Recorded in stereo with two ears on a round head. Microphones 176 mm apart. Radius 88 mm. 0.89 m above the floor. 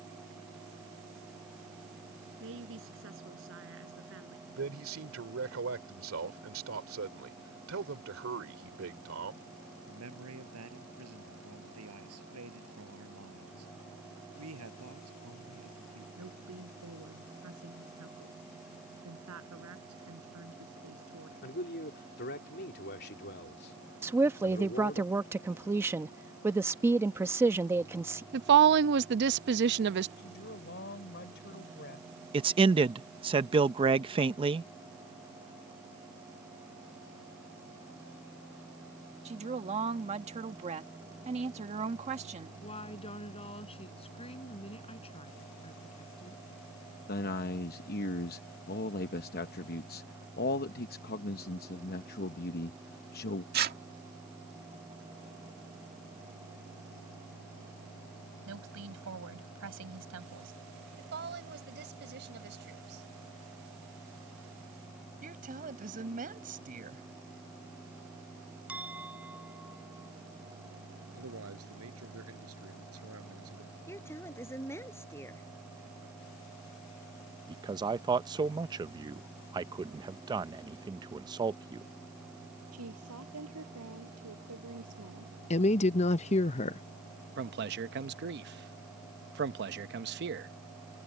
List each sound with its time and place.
2.4 s a woman speaking: 70° right (ahead or behind)
4.6 s a man speaking: 70° right (ahead or behind)
9.9 s a man speaking: 80° right
16.2 s a woman speaking: 85° right
21.4 s a man speaking: 55° left (ahead or behind)
24.0 s a woman speaking: 10° right (ahead or behind)
28.3 s a woman speaking: 55° right (ahead or behind)
30.2 s a woman speaking: 55° left (ahead or behind)
32.3 s a man speaking: 25° right (ahead or behind)
39.2 s a woman speaking: 35° right (ahead or behind)
42.6 s a woman speaking: 30° left (ahead or behind)
47.1 s a man speaking: 50° left (ahead or behind)
53.5 s tearing paper: 50° right (ahead or behind)
58.5 s a woman speaking: 85° right
61.0 s a woman speaking: 55° right (ahead or behind)
65.2 s a woman speaking: 40° right (ahead or behind)
68.7 s a clink: 5° right (ahead or behind)
71.2 s a man speaking: 80° right
73.9 s a woman speaking: 15° left (ahead or behind)
77.5 s a man speaking: 20° right (ahead or behind)
82.7 s a woman speaking: 85° right
85.5 s a woman speaking: 35° left (ahead or behind)
87.4 s a man speaking: 55° right (ahead or behind)